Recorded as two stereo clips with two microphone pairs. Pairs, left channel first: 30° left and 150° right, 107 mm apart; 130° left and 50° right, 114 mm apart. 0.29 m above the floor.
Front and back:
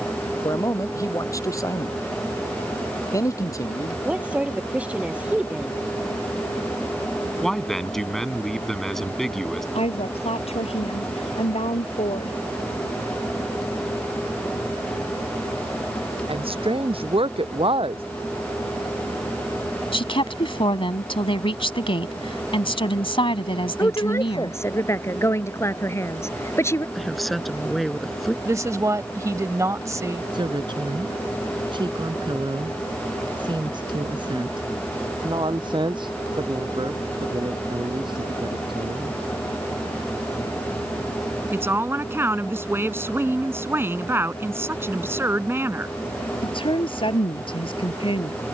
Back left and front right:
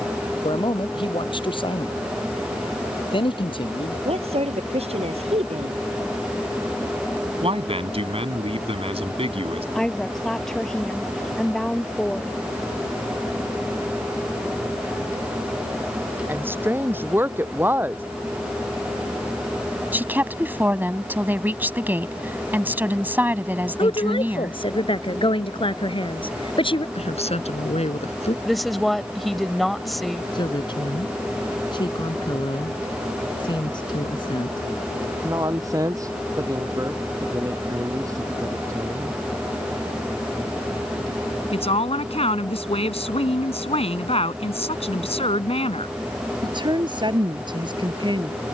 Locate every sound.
0.4 s a man speaking: 90° left
4.0 s a woman speaking: 75° right
7.4 s a man speaking: 55° right
9.8 s a woman speaking: 45° left
16.3 s a woman speaking: 120° right
19.9 s a woman speaking: 20° left
23.8 s a woman speaking: 95° left
26.9 s a woman speaking: 120° left
28.4 s a woman speaking: 140° right
30.3 s a woman speaking: 170° left
35.2 s a man speaking: 110° right
41.5 s a woman speaking: 145° left
46.4 s a woman speaking: 5° right